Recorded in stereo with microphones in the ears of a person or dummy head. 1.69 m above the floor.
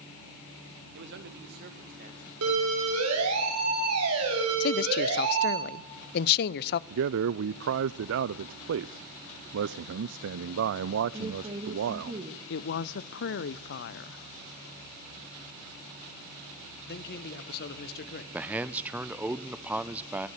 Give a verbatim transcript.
Say this to yourself sternly. Enchain yourself. Together, we prized it out of its place, Lessingham standing by and watching us the while. It was a prairie fire. Then came the episode of Mister Drake. The hands turned Odin upon his back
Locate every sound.
0.9 s a man speaking: 65° right (ahead or behind), 2.5 m; by 2.3 s 35° right (ahead or behind), 2.5 m
2.4 s a siren: 85° right, 7.5 m; by 5.6 s 70° right (ahead or behind), 5 m
4.6 s a man speaking: 55° left (ahead or behind), 0.7 m
6.9 s a man speaking: 65° right (ahead or behind), 0.5 m
11.1 s a woman speaking: 20° right (ahead or behind), 2 m
12.5 s a woman speaking: 45° left (ahead or behind), 0.7 m
16.9 s a man speaking: 55° left (ahead or behind), 1.7 m
18.3 s a man speaking: 5° right (ahead or behind), 0.7 m